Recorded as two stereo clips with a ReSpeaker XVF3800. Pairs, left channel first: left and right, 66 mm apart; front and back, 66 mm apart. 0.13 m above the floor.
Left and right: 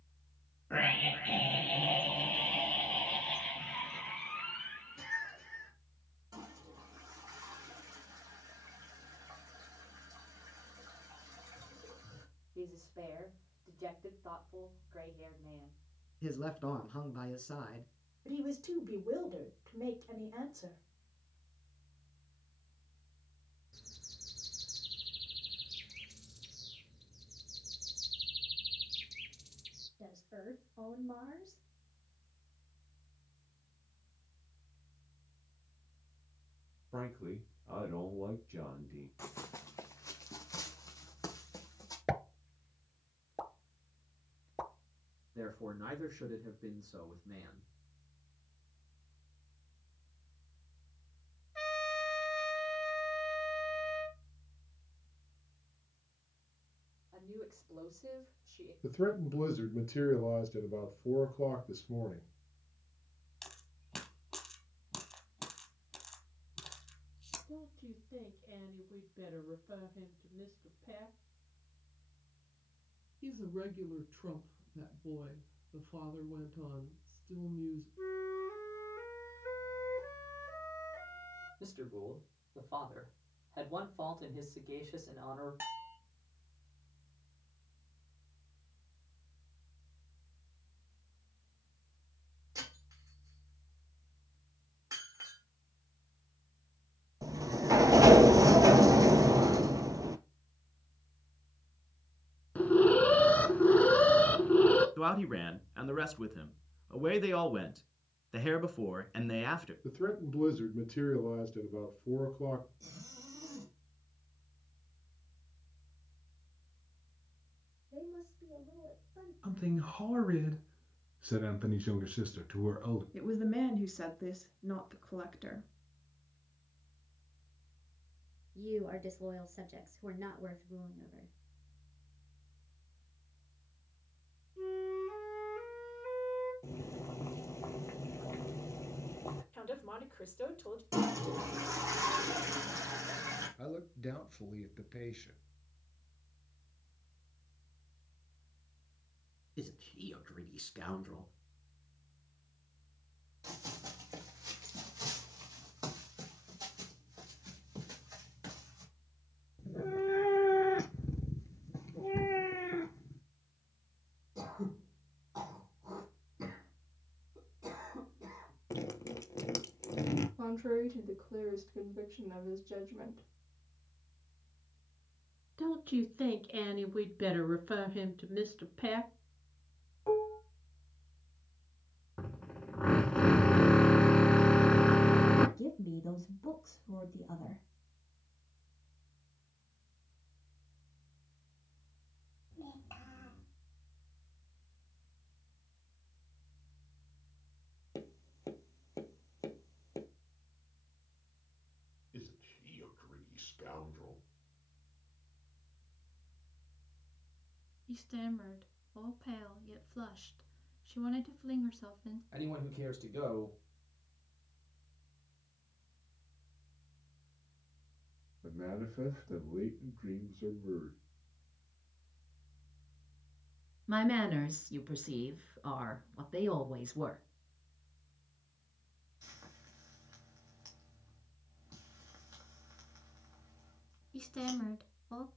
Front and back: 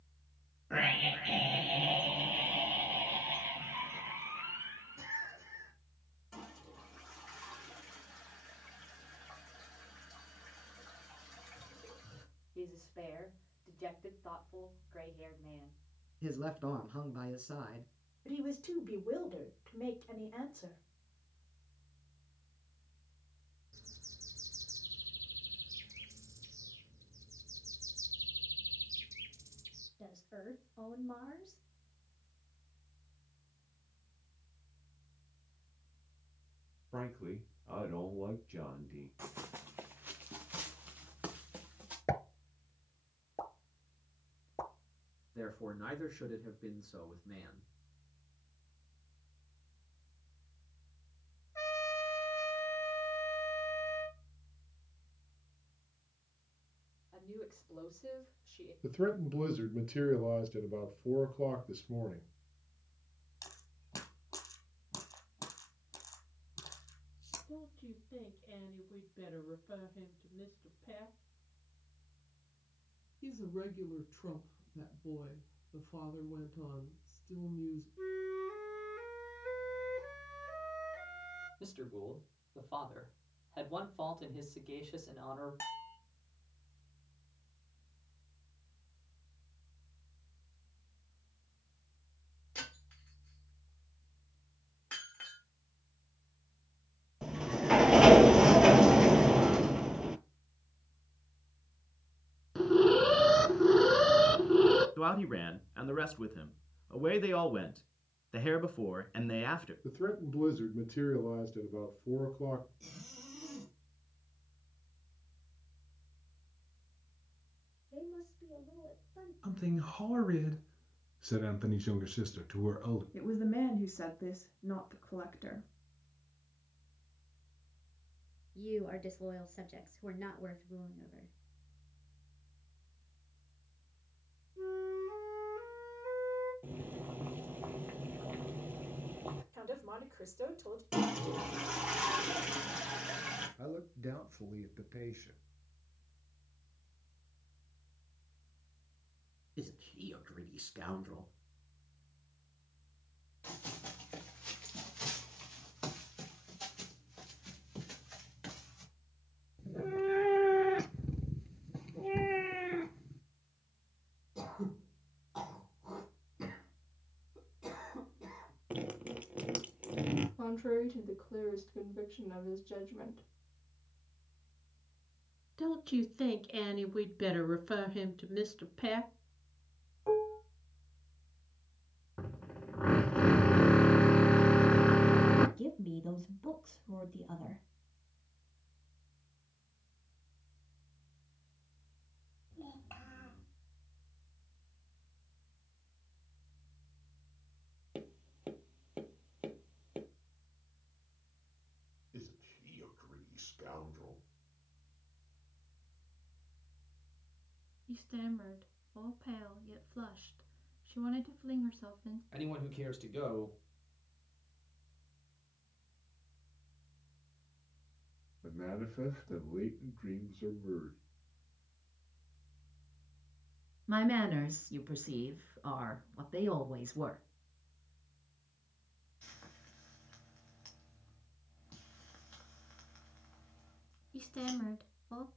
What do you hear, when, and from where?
0.7 s a scream: 70° left, 1.7 m; by 5.7 s 175° left, 3 m
6.3 s a toilet flushing: 85° right, 6 m
12.6 s a woman speaking: 75° right, 7 m
16.2 s a man speaking: 140° left, 1.4 m
18.2 s a woman speaking: 70° right, 5.5 m
23.7 s a bird: 175° right, 0.5 m
30.0 s a woman speaking: 85° right, 5.5 m
36.9 s a man speaking: 120° right, 2.0 m
39.2 s running footsteps: 135° left, 0.7 m; by 42.0 s 110° left, 2 m
42.1 s a pop: 15° right, 0.7 m
45.4 s a man speaking: 100° right, 5.5 m
51.5 s a trumpet: 5° left, 0.9 m
57.1 s a woman speaking: 75° right, 6.5 m
58.8 s a man speaking: 105° left, 1.8 m
63.4 s a dropped coin: 5° left, 1.5 m
67.5 s a woman speaking: 55° right, 5.5 m
73.2 s a woman speaking: 40° right, 3 m
78.0 s a flute: 90° left, 1.2 m
81.6 s a man speaking: 100° right, 5 m
85.6 s a bell: 40° right, 1.1 m
92.5 s breaking glass: 70° right, 6.5 m
97.2 s a sliding door: 100° right, 0.5 m
102.5 s an alarm: 75° left, 0.8 m
105.0 s a man speaking: 10° right, 1.1 m
109.8 s a man speaking: 30° left, 1.7 m
112.8 s a zipper: 90° right, 4 m
117.9 s a woman speaking: 85° right, 3.5 m
119.4 s a man speaking: 120° right, 1.2 m
123.1 s a woman speaking: straight ahead, 1.4 m
128.6 s a woman speaking: 70° right, 2 m
134.6 s a flute: 175° right, 2 m
136.6 s boiling: 125° left, 0.7 m
139.5 s a woman speaking: 155° left, 3.5 m
140.9 s a toilet flushing: 105° right, 3 m
143.6 s a man speaking: 170° left, 1.6 m
149.6 s a man speaking: 145° left, 1.9 m
153.4 s running footsteps: 60° right, 2.5 m; by 158.9 s 90° right, 6.5 m
159.6 s a cat meowing: 85° left, 0.8 m
164.3 s throat clearing: 100° right, 5.5 m
168.7 s dripping: 115° left, 0.5 m
170.4 s a woman speaking: 75° right, 4.5 m
175.6 s a woman speaking: 105° right, 1.4 m
180.1 s dishes clattering: 135° left, 1.9 m
182.2 s a drill: 35° left, 0.5 m
185.6 s a woman speaking: 75° left, 2.5 m
192.5 s a child speaking: 55° left, 1.7 m
197.9 s tapping: 110° left, 0.8 m
202.1 s a man speaking: 145° left, 3.5 m
207.9 s a woman speaking: 170° right, 1.3 m
212.3 s a man speaking: 95° right, 3.5 m
218.4 s a man speaking: 85° right, 5 m
223.9 s a woman speaking: 145° right, 1.6 m
229.2 s frying: 70° right, 3.5 m
234.1 s a woman speaking: 25° left, 1.1 m